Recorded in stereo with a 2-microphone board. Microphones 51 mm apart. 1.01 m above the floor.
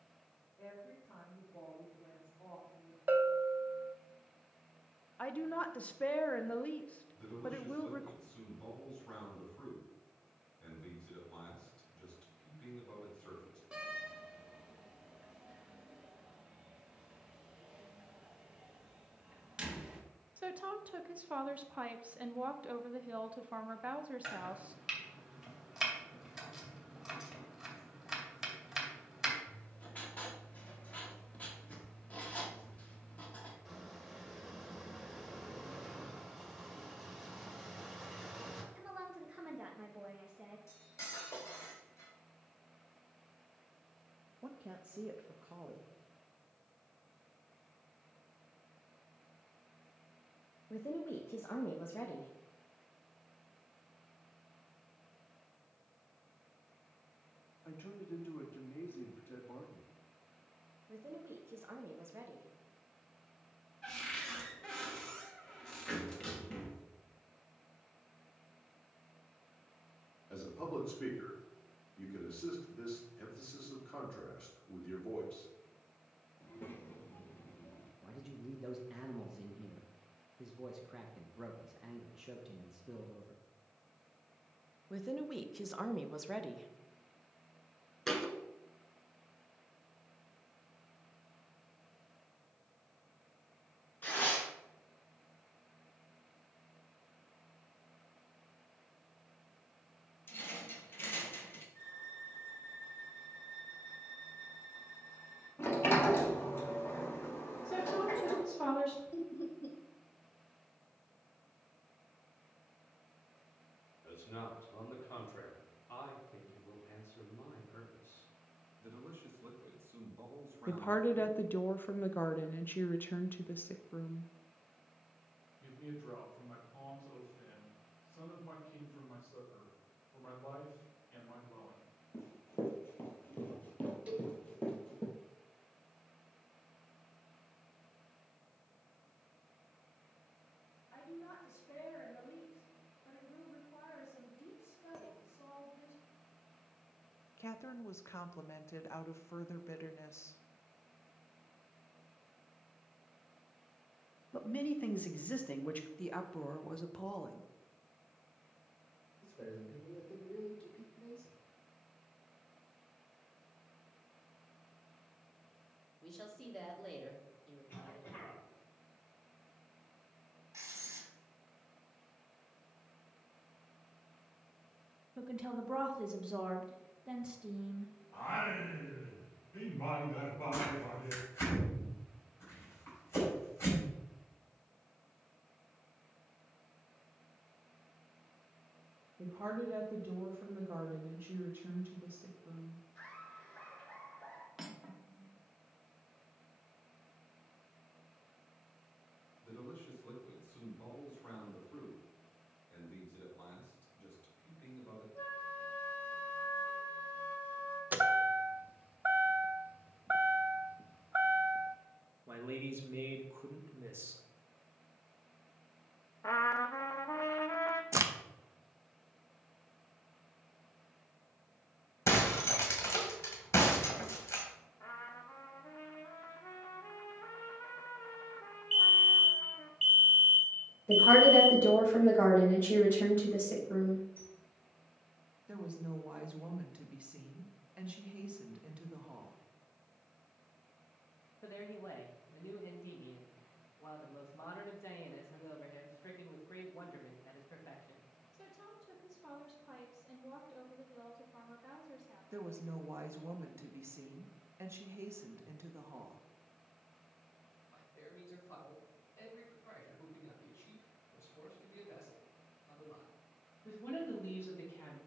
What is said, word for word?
I do not despair in the least, The but it delicious will require. liquid soon bubbles round the fruit and leaves it at last just peeping above its surface. So Tom took his father's pipes and walked over the hill to Farmer Bowser's house. Come along to the Commandant, my boy, I said. One can't see it for Collie. Within a week, his army was ready. I turned it into a gymnasium for Ted Barton. Within a week, his army was ready. As a public speaker, you can assist this emphasis of contrast with your voice. Why did you leave those animals in here? His voice cracked and broke as anger choked him and spilled over. Within a week, his army was ready. So Tom took his father's Does not. On the contrary, I think it will answer my purpose. The delicious liquid soon bubbles They round. parted at the door from the garden, and she returned to the sick room. Give me a drop from my palms, O Finn, son of my king, for my supper, for my life and my dwelling. I do not despair in the least, but it will require some deep study to solve this. Catherine was complimented out of further bitterness. But many things existing which the uproar was appalling. It's better than thinking that thing really took place. We shall see that later, he replied. Cook until the broth is absorbed, then steam. Aye, in mind that by fire. They parted at the door from the garden, and she returned to the sick room. The delicious liquid soon bubbles round the fruit and leaves it at last just peeping above it. My lady's maid couldn't miss. They parted at the door from the garden, and she returned to the sick room. There was no wise woman to be seen, and she hastened into the hall. For there he lay, the new Endymion, while the most modern of Dianas hung over him, stricken with great wonderment at his perfection. So Tom took his father's pipes and walked over the hill to Farmer Bowser's house. There was no wise woman to be seen, and she hastened into the hall. My fair means are fuddled. Every proprietor who could not be a chief was forced to be a vassal. Aduman. With one of the leaves of the cabinet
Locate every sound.
0.6 s a woman speaking: 40° left (ahead or behind), 2.5 m
3.1 s a bell: 40° right (ahead or behind), 0.6 m
5.2 s a woman speaking: 25° left (ahead or behind), 0.6 m
7.2 s a man speaking: 20° left (ahead or behind), 4 m
13.7 s a door slam: 15° right (ahead or behind), 1.3 m
20.4 s a woman speaking: 30° right (ahead or behind), 0.6 m
24.2 s chopping: 5° right (ahead or behind), 2 m
29.5 s writing: 35° left (ahead or behind), 1.5 m
33.6 s a squeak: 5° right (ahead or behind), 2.5 m
38.7 s a woman speaking: 15° right (ahead or behind), 1.0 m
40.7 s cutlery clinking: 75° left (ahead or behind), 3 m
44.4 s a woman speaking: 25° right (ahead or behind), 0.7 m
50.7 s a woman speaking: 50° left (ahead or behind), 0.7 m
57.6 s a man speaking: 40° left (ahead or behind), 1.4 m
60.9 s a woman speaking: 55° right (ahead or behind), 1.1 m
63.8 s a cupboard door: 15° left (ahead or behind), 1.7 m
70.3 s a man speaking: 25° left (ahead or behind), 3 m
76.4 s a child speaking: 40° left (ahead or behind), 1.1 m
78.0 s a man speaking: 5° right (ahead or behind), 0.9 m
84.9 s a woman speaking: centre (ahead or behind), 0.7 m
88.1 s a thud: 10° left (ahead or behind), 1.3 m
94.0 s tearing paper: 40° left (ahead or behind), 2.5 m
100.3 s a rattle: 50° left (ahead or behind), 1.1 m
101.8 s a violin: 70° left (ahead or behind), 3 m
105.6 s a sliding door: 55° left (ahead or behind), 1.3 m
107.7 s a woman speaking: 10° left (ahead or behind), 2.5 m
109.1 s laughter: 50° left (ahead or behind), 1.0 m
114.0 s a man speaking: 55° left (ahead or behind), 2.5 m
118.8 s a man speaking: 55° right (ahead or behind), 1.5 m
120.7 s a woman speaking: 40° left (ahead or behind), 0.5 m
125.6 s a man speaking: 50° left (ahead or behind), 4 m
132.1 s running footsteps: 60° left (ahead or behind), 1.8 m; by 135.1 s 20° left (ahead or behind), 2 m
134.1 s a cowbell: 25° right (ahead or behind), 1.5 m
140.9 s a woman speaking: 65° left (ahead or behind), 3 m
144.9 s a clink: centre (ahead or behind), 1.2 m
147.4 s a woman speaking: 60° left (ahead or behind), 0.5 m
154.3 s a man speaking: 30° left (ahead or behind), 0.7 m
156.0 s a woman speaking: 15° left (ahead or behind), 0.8 m
159.2 s a man speaking: 25° left (ahead or behind), 3.5 m
166.0 s a woman speaking: 5° left (ahead or behind), 1.9 m
167.7 s a cough: 45° left (ahead or behind), 3 m
170.5 s writing: 75° right (ahead or behind), 2.5 m
175.2 s a woman speaking: 20° right (ahead or behind), 1.1 m
178.1 s singing: 65° left (ahead or behind), 3.5 m
180.5 s tearing paper: 60° left (ahead or behind), 4.5 m
189.2 s a woman speaking: 50° right (ahead or behind), 1.3 m
192.9 s laughter: 30° left (ahead or behind), 4 m
194.6 s cutlery clinking: 5° right (ahead or behind), 1.1 m
199.4 s a man speaking: 40° left (ahead or behind), 3.5 m
205.2 s a flute: 35° left (ahead or behind), 1.2 m
207.9 s a chime: 40° right (ahead or behind), 0.6 m
212.3 s a man speaking: 50° right (ahead or behind), 1.3 m
216.2 s a trumpet: 65° left (ahead or behind), 0.5 m
217.9 s a crack: 75° right (ahead or behind), 0.6 m
222.1 s breaking glass: 65° left (ahead or behind), 1.6 m
224.8 s a trumpet: 60° left (ahead or behind), 0.9 m
228.7 s a fire alarm: centre (ahead or behind), 3 m
230.9 s a woman speaking: 45° left (ahead or behind), 4 m
234.2 s a squeak: 30° left (ahead or behind), 1.7 m
235.5 s a woman speaking: 25° right (ahead or behind), 1.3 m
241.4 s a man speaking: 65° left (ahead or behind), 1.5 m
248.3 s a woman speaking: 10° left (ahead or behind), 1.8 m
252.3 s a woman speaking: 60° right (ahead or behind), 1.1 m
257.7 s a man speaking: 70° left (ahead or behind), 3.5 m
263.6 s a woman speaking: 55° left (ahead or behind), 3 m